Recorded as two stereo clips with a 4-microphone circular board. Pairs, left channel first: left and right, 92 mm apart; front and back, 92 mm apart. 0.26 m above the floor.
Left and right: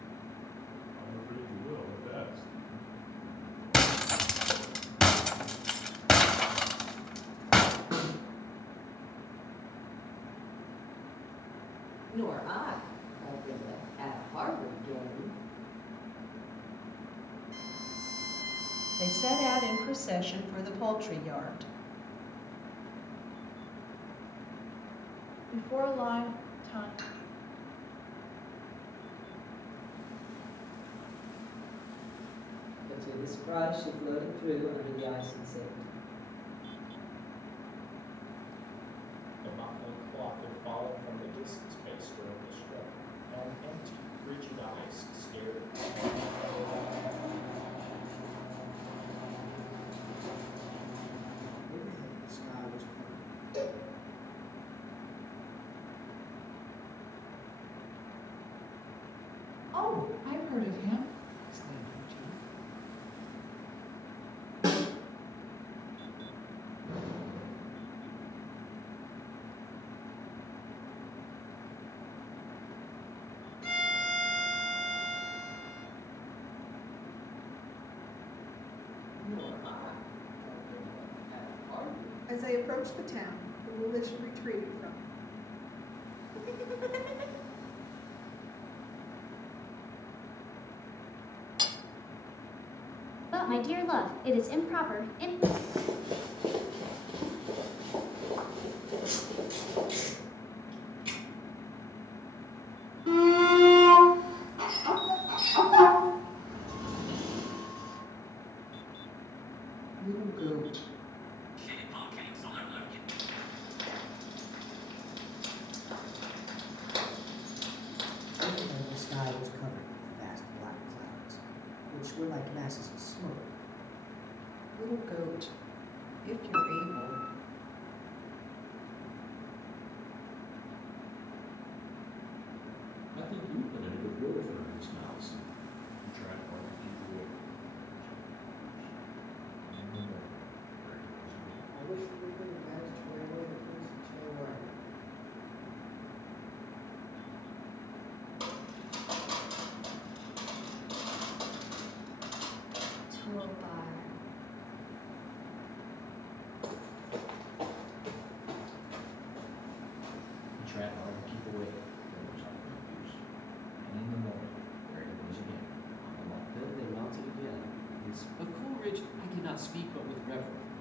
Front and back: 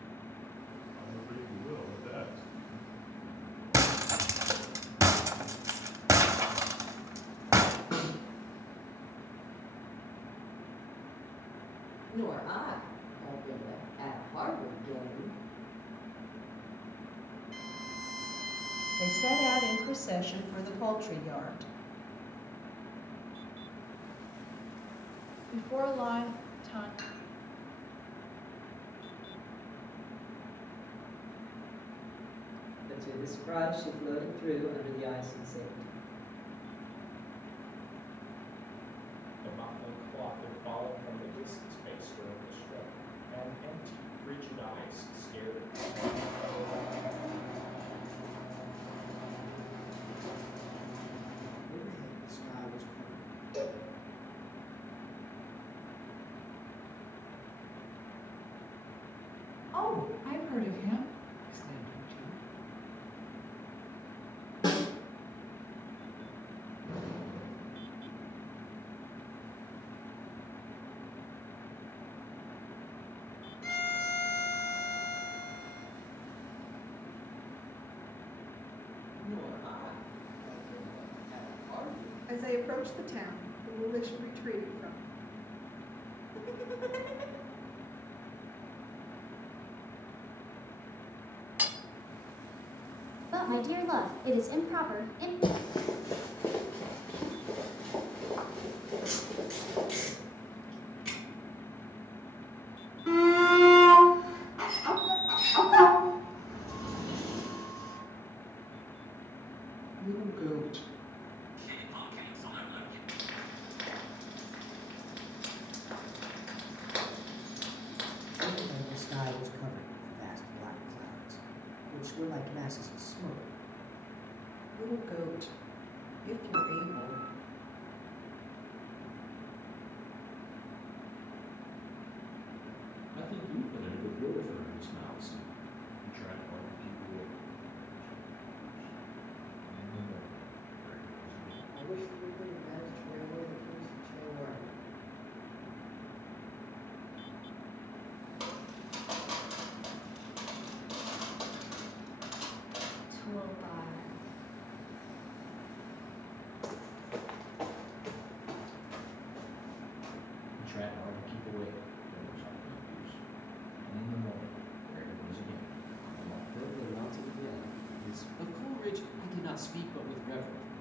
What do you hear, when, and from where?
0.9 s a man speaking: 105° right, 2.5 m; by 4.0 s 40° right, 3 m
3.7 s breaking glass: 170° left, 0.6 m
7.9 s a snare drum: 45° right, 2.5 m
12.1 s a woman speaking: 10° left, 1.6 m
17.5 s a violin: 80° right, 0.7 m
19.0 s a woman speaking: 5° right, 1.1 m
25.5 s a woman speaking: 80° left, 1.0 m
27.0 s dishes clattering: 50° right, 3.5 m
32.9 s a man speaking: 90° right, 4 m
39.4 s a man speaking: 70° right, 3 m
45.7 s a squeak: 85° right, 4 m
51.7 s a man speaking: 40° right, 2.0 m
53.5 s a cowbell: 95° right, 4.5 m
59.7 s a woman speaking: 70° right, 2 m
64.6 s a snare drum: 45° right, 2.5 m
66.9 s an explosion: 50° right, 3.5 m
73.6 s a violin: 15° left, 1.6 m
79.2 s a woman speaking: 50° right, 4 m
82.3 s a woman speaking: 120° right, 1.6 m
86.3 s laughter: 40° right, 1.3 m
91.6 s hammering: 115° right, 0.5 m
93.3 s a woman speaking: 165° left, 1.1 m
95.4 s running footsteps: 20° right, 0.9 m; by 99.9 s 85° right, 5 m
99.0 s tape being pulled: 85° right, 4 m
103.1 s a shout: 95° right, 3 m
105.0 s a sliding door: 50° right, 2.5 m
110.0 s a woman speaking: 105° right, 2 m
111.6 s whispering: 165° right, 1.6 m
113.1 s frying: 105° right, 2.5 m
118.4 s a man speaking: 135° right, 1.4 m
124.7 s a woman speaking: 30° right, 1.0 m
126.5 s a piano: 170° right, 0.5 m
133.1 s a man speaking: 80° right, 4 m
136.0 s a man speaking: 65° right, 3 m
141.7 s a man speaking: 80° right, 4.5 m
148.4 s a dropped coin: 100° right, 2.5 m
153.1 s a woman speaking: 40° right, 1.4 m
156.6 s footsteps: 90° right, 0.6 m
160.6 s a man speaking: 50° right, 2.5 m
166.5 s a man speaking: 15° left, 1.5 m
168.4 s a man speaking: 25° right, 1.5 m